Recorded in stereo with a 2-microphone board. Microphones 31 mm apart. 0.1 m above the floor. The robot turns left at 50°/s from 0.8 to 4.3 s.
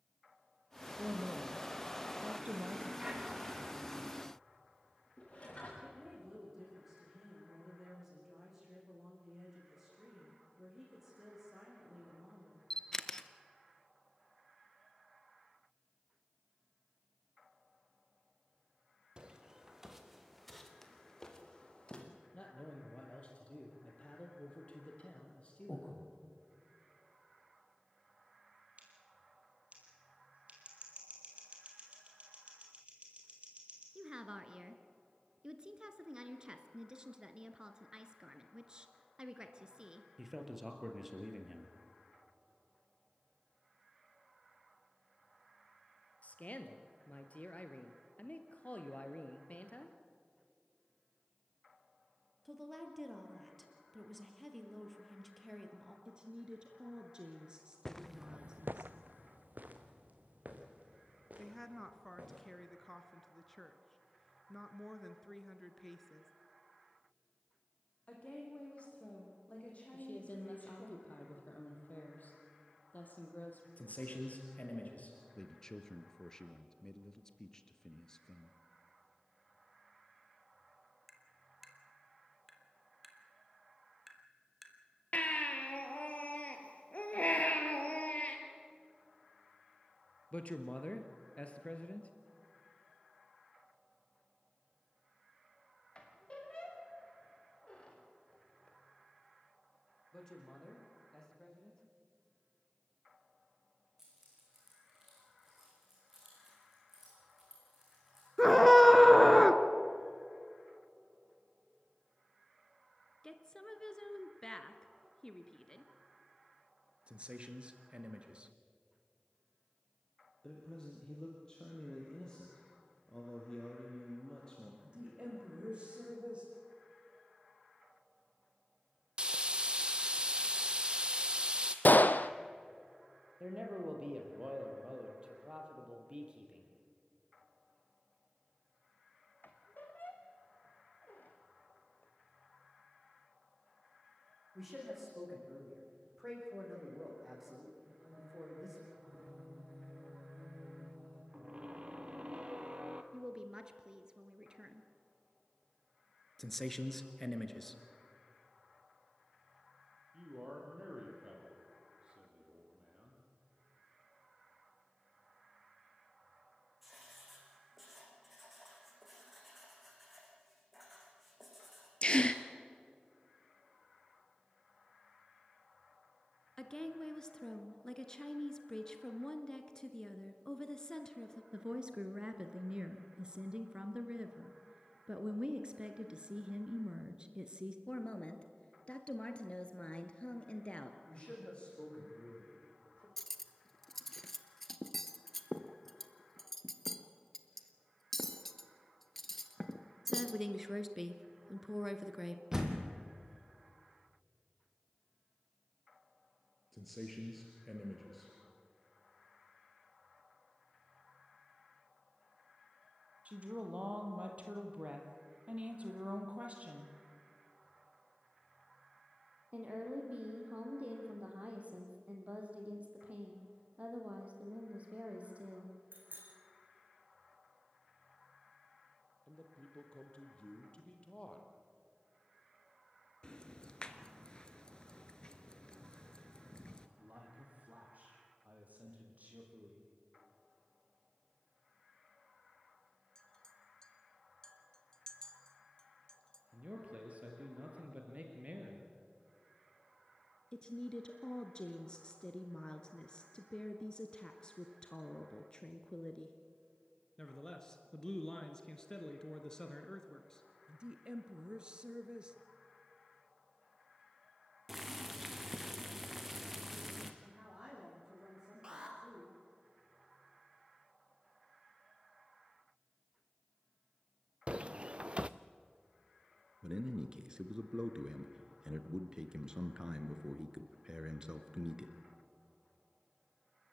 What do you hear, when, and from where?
1.0 s a woman speaking: 35° right, 2.5 m; by 2.9 s 135° right, 2.5 m
3.0 s a drawer: 20° right (ahead or behind), 8.5 m; by 5.7 s 45° left (ahead or behind), 8.5 m
5.8 s a woman speaking: 10° right (ahead or behind), 6.5 m
12.7 s a camera shutter: 20° left (ahead or behind), 0.8 m
19.2 s footsteps: 30° right (ahead or behind), 2.5 m; by 22.0 s 30° left (ahead or behind), 3 m
22.3 s a man speaking: 40° left (ahead or behind), 3 m
25.7 s breathing: 60° left (ahead or behind), 4.5 m
28.8 s scissors: 45° right (ahead or behind), 3.5 m
34.0 s a woman speaking: 25° right (ahead or behind), 1.3 m
40.2 s a man speaking: 5° right (ahead or behind), 2.5 m
46.2 s a man speaking: 50° left (ahead or behind), 1.8 m
52.5 s a woman speaking: 5° left (ahead or behind), 3 m
56.0 s a woman speaking: 25° right (ahead or behind), 1.5 m
57.9 s footsteps: 15° left (ahead or behind), 1.0 m; by 62.4 s 50° right (ahead or behind), 6.5 m
61.4 s a woman speaking: 10° left (ahead or behind), 1.1 m
68.1 s a woman speaking: 45° left (ahead or behind), 5.5 m
69.9 s a woman speaking: 65° left (ahead or behind), 3.5 m
73.8 s a man speaking: 55° left (ahead or behind), 3 m
75.3 s a man speaking: 20° left (ahead or behind), 1.3 m
81.1 s tapping: centre (ahead or behind), 1.7 m
85.1 s a baby crying: 50° left (ahead or behind), 2 m
90.3 s a man speaking: 45° left (ahead or behind), 1.7 m
96.0 s a squeak: 30° left (ahead or behind), 4.5 m
100.1 s a man speaking: 20° left (ahead or behind), 4 m
104.0 s keys jangling: 15° right (ahead or behind), 6 m
108.4 s a scream: 5° left (ahead or behind), 1.2 m
113.2 s a woman speaking: 25° left (ahead or behind), 1.2 m
117.1 s a man speaking: 35° right (ahead or behind), 1.6 m
120.4 s a man speaking: 25° left (ahead or behind), 3 m
124.8 s a woman speaking: 35° right (ahead or behind), 5.5 m
129.2 s frying: 30° right (ahead or behind), 1.2 m
131.8 s a gunshot: 75° left (ahead or behind), 0.6 m
133.4 s a man speaking: 30° right (ahead or behind), 3.5 m
139.4 s a squeak: 70° left (ahead or behind), 1.7 m
144.6 s a man speaking: 5° right (ahead or behind), 6.5 m
147.9 s singing: 10° right (ahead or behind), 7 m
151.3 s a squeak: 35° right (ahead or behind), 1.2 m
153.1 s a woman speaking: 25° right (ahead or behind), 1.6 m
156.4 s a man speaking: 10° left (ahead or behind), 1.4 m
160.1 s a man speaking: 35° right (ahead or behind), 4.5 m
166.8 s writing: 5° right (ahead or behind), 4.5 m
172.0 s a gasp: 35° left (ahead or behind), 1.1 m
176.6 s a woman speaking: 25° left (ahead or behind), 1.3 m
181.5 s a woman speaking: 30° right (ahead or behind), 1.5 m
187.9 s a woman speaking: 40° left (ahead or behind), 1.6 m
191.1 s a man speaking: 35° left (ahead or behind), 6 m
193.2 s cutlery clinking: 10° left (ahead or behind), 1.0 m
200.1 s a woman speaking: 5° right (ahead or behind), 1.2 m
202.5 s a door slam: 15° right (ahead or behind), 2.5 m
206.7 s a man speaking: centre (ahead or behind), 2 m
213.2 s a woman speaking: 45° right (ahead or behind), 2.5 m
219.5 s a woman speaking: 45° right (ahead or behind), 3.5 m
225.9 s a bicycle bell: 75° right (ahead or behind), 4 m
229.3 s a man speaking: 35° left (ahead or behind), 2.5 m
233.2 s ticking: 30° left (ahead or behind), 1.2 m
237.0 s a man speaking: 55° right (ahead or behind), 4.5 m
243.2 s a clink: 25° left (ahead or behind), 1.3 m
246.5 s a man speaking: 45° right (ahead or behind), 2.5 m
250.5 s a woman speaking: 30° left (ahead or behind), 1.2 m
257.2 s a man speaking: 20° left (ahead or behind), 1.3 m
260.7 s a woman speaking: 30° right (ahead or behind), 1.4 m
264.7 s boiling: 5° right (ahead or behind), 1.4 m
267.2 s a woman speaking: 20° right (ahead or behind), 7 m
268.6 s an alarm: 25° right (ahead or behind), 3 m
274.5 s footsteps: 40° right (ahead or behind), 0.6 m
276.6 s a man speaking: 25° right (ahead or behind), 1.2 m